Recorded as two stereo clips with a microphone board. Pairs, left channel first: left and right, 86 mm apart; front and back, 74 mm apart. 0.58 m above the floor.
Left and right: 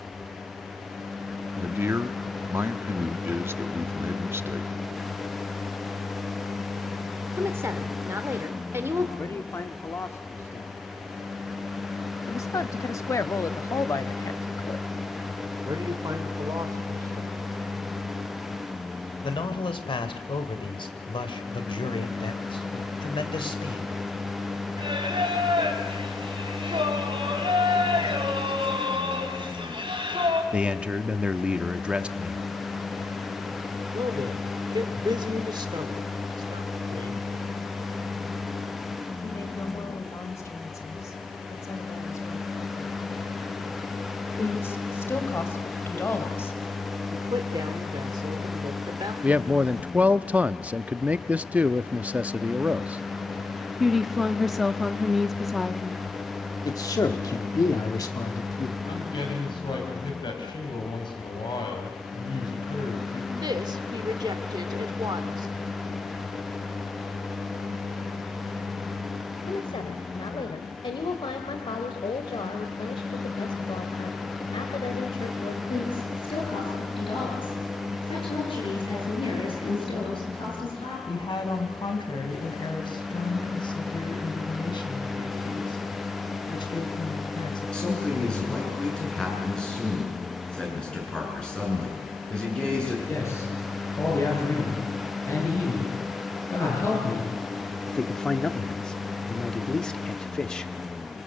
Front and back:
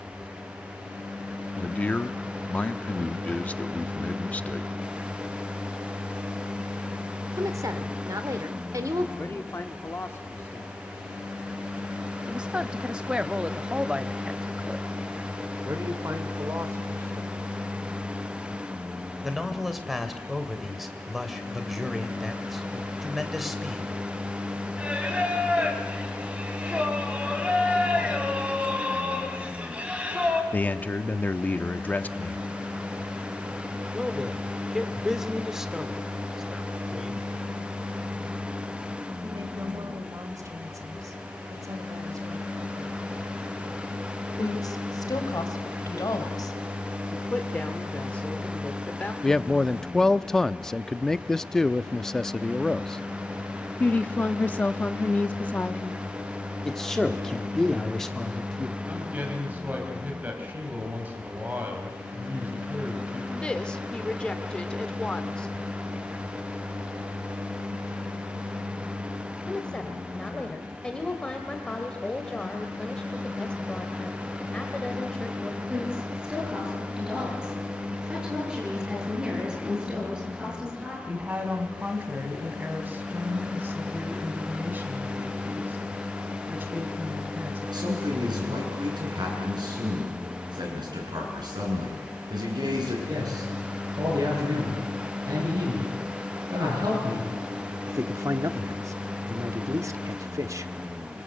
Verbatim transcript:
My dear, my opinion is that we've made a mistake. Come at seven, not later, and you will... When do you plan the philosophy seminar? It was thought to cut a square hole in the hull by the Captain Cook. Where do you find the philosophy seminar? The Nautilus passed over these lush, luxuriant decks with tremendous speed. They entered, and their leader addressed me. Well then, get busy in discovery, Mister McQueen. You make no morally honest answers, outside of all this work for Fairfield. These still cost fifty dollars. He put down the vessel and looked about. We have more than twelve tons and could make this do if necessity arose. Judy flung herself on her knees beside him. It sure can't be, I responded to. I'm getting so I can hit that shingle once in a while and use the curve too. This he rejected at once. Come at seven, not later, and you will find my father's old jar replenished with the best broadhead and half a dozen churchboard plates. Still cost fifty dollars. Such luxuries as mirrors and stoves cost as high. We had, on the contrary, an air of stern and severe indignation at the accused, which gave him an appearance of... Something is likely to happen soon, said Mister Parker suddenly, as he gazed at... Yes, all the afternoon. And the evening. God help me. If they could find nothing else, they might at least catch fish.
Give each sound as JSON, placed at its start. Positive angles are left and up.
{"t": 1.6, "sound": "a man speaking", "azimuth_deg": -55, "distance_m": 0.9}
{"t": 7.4, "sound": "a woman speaking", "azimuth_deg": -145, "distance_m": 1.8}
{"t": 9.2, "sound": "a man speaking", "azimuth_deg": 40, "distance_m": 1.5}
{"t": 12.3, "sound": "a woman speaking", "azimuth_deg": 110, "distance_m": 0.8}
{"t": 15.7, "sound": "a man speaking", "azimuth_deg": -130, "distance_m": 2.0}
{"t": 19.2, "sound": "a man speaking", "azimuth_deg": 95, "distance_m": 2.5}
{"t": 24.8, "sound": "singing", "azimuth_deg": -105, "distance_m": 3.0}
{"t": 30.5, "sound": "a man speaking", "azimuth_deg": -30, "distance_m": 1.0}
{"t": 33.9, "sound": "a man speaking", "azimuth_deg": -95, "distance_m": 1.8}
{"t": 39.2, "sound": "a woman speaking", "azimuth_deg": 145, "distance_m": 2.0}
{"t": 44.4, "sound": "a woman speaking", "azimuth_deg": 25, "distance_m": 3.0}
{"t": 47.1, "sound": "a woman speaking", "azimuth_deg": -70, "distance_m": 1.6}
{"t": 49.2, "sound": "a man speaking", "azimuth_deg": -70, "distance_m": 0.6}
{"t": 53.8, "sound": "a woman speaking", "azimuth_deg": -10, "distance_m": 0.6}
{"t": 56.6, "sound": "a man speaking", "azimuth_deg": 80, "distance_m": 1.5}
{"t": 58.9, "sound": "a man speaking", "azimuth_deg": 115, "distance_m": 4.0}
{"t": 63.3, "sound": "a woman speaking", "azimuth_deg": -75, "distance_m": 1.9}
{"t": 69.5, "sound": "a woman speaking", "azimuth_deg": 75, "distance_m": 2.0}
{"t": 75.7, "sound": "a woman speaking", "azimuth_deg": 100, "distance_m": 9.0}
{"t": 81.1, "sound": "a woman speaking", "azimuth_deg": 115, "distance_m": 3.5}
{"t": 87.7, "sound": "a man speaking", "azimuth_deg": 170, "distance_m": 8.0}
{"t": 93.1, "sound": "a man speaking", "azimuth_deg": 150, "distance_m": 9.0}
{"t": 97.9, "sound": "a man speaking", "azimuth_deg": 170, "distance_m": 1.0}